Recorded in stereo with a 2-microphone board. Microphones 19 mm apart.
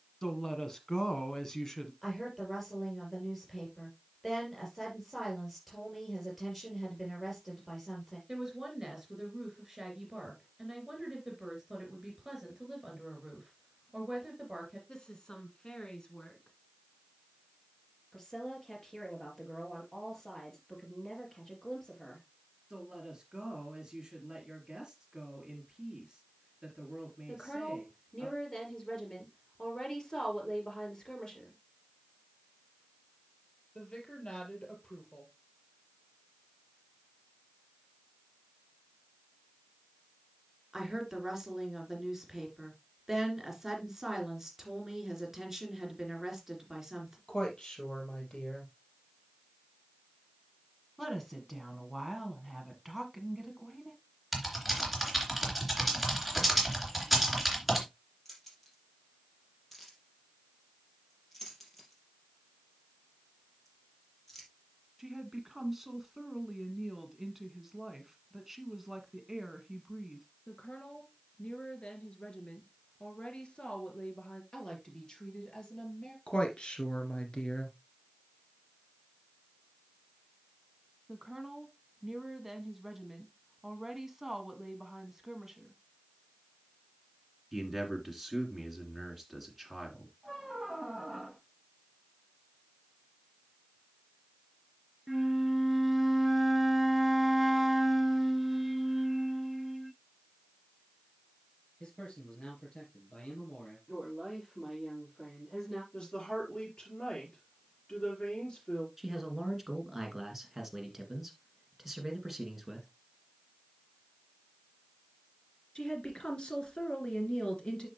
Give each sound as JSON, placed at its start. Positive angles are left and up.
{"t": 0.2, "sound": "a woman speaking", "side_deg": 25, "distance_m": 1.5}
{"t": 2.0, "sound": "a woman speaking", "side_deg": 5, "distance_m": 3.5}
{"t": 8.3, "sound": "a woman speaking", "side_deg": -30, "distance_m": 3.0}
{"t": 14.9, "sound": "a woman speaking", "side_deg": 40, "distance_m": 1.8}
{"t": 18.1, "sound": "a woman speaking", "side_deg": 20, "distance_m": 3.5}
{"t": 22.7, "sound": "a woman speaking", "side_deg": -20, "distance_m": 2.0}
{"t": 27.3, "sound": "a woman speaking", "side_deg": 25, "distance_m": 3.5}
{"t": 33.8, "sound": "a woman speaking", "side_deg": 45, "distance_m": 3.0}
{"t": 40.7, "sound": "a woman speaking", "side_deg": -20, "distance_m": 3.0}
{"t": 47.3, "sound": "a woman speaking", "side_deg": 50, "distance_m": 4.0}
{"t": 51.0, "sound": "a woman speaking", "side_deg": 5, "distance_m": 1.6}
{"t": 54.3, "sound": "typing on a keyboard", "side_deg": 5, "distance_m": 3.0}
{"t": 58.2, "sound": "keys jangling", "side_deg": 5, "distance_m": 3.5}
{"t": 65.0, "sound": "a woman speaking", "side_deg": -15, "distance_m": 1.5}
{"t": 70.5, "sound": "a woman speaking", "side_deg": 55, "distance_m": 2.0}
{"t": 74.5, "sound": "a woman speaking", "side_deg": 40, "distance_m": 3.5}
{"t": 76.3, "sound": "a woman speaking", "side_deg": 55, "distance_m": 1.9}
{"t": 81.1, "sound": "a woman speaking", "side_deg": -15, "distance_m": 1.3}
{"t": 87.5, "sound": "a man speaking", "side_deg": 5, "distance_m": 2.5}
{"t": 90.2, "sound": "a squeak", "side_deg": -20, "distance_m": 5.5}
{"t": 95.1, "sound": "a flute", "side_deg": -5, "distance_m": 0.6}
{"t": 101.8, "sound": "a man speaking", "side_deg": 40, "distance_m": 3.0}
{"t": 103.9, "sound": "a woman speaking", "side_deg": -5, "distance_m": 5.0}
{"t": 105.9, "sound": "a woman speaking", "side_deg": 45, "distance_m": 4.0}
{"t": 109.0, "sound": "a man speaking", "side_deg": -10, "distance_m": 2.0}
{"t": 115.8, "sound": "a woman speaking", "side_deg": 55, "distance_m": 2.5}